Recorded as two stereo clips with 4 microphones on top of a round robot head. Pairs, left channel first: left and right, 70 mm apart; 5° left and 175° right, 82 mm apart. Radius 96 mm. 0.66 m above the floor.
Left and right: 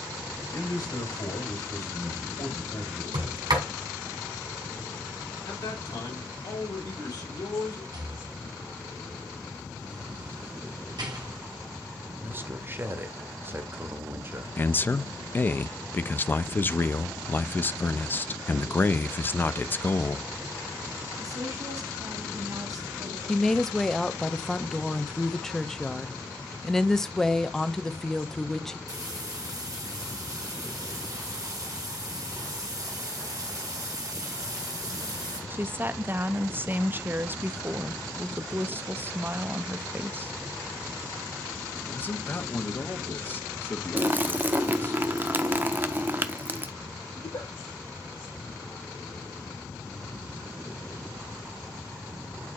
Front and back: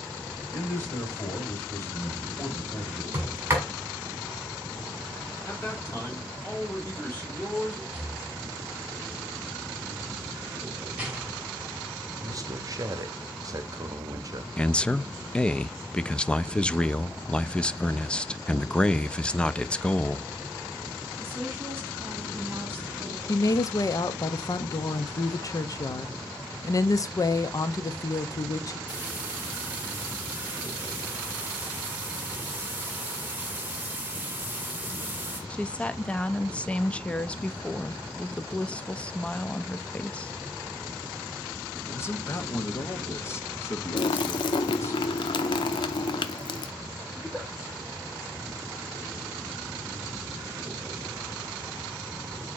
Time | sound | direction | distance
0.5 | a man speaking | 70° left | 3.5 m
3.1 | a sliding door | 110° right | 1.9 m
5.5 | a man speaking | 70° left | 3.5 m
7.9 | a rattle | 105° right | 1.9 m
12.2 | a man speaking | 145° right | 0.9 m
14.6 | a man speaking | 70° left | 0.5 m
21.2 | a woman speaking | 115° right | 1.7 m
23.3 | a woman speaking | 10° left | 0.7 m
28.9 | frying | 110° right | 2.0 m
35.5 | a woman speaking | 55° right | 0.5 m
41.8 | a man speaking | 40° left | 1.0 m
43.9 | a splash | 25° right | 0.5 m
47.2 | a giggle | 95° left | 5.5 m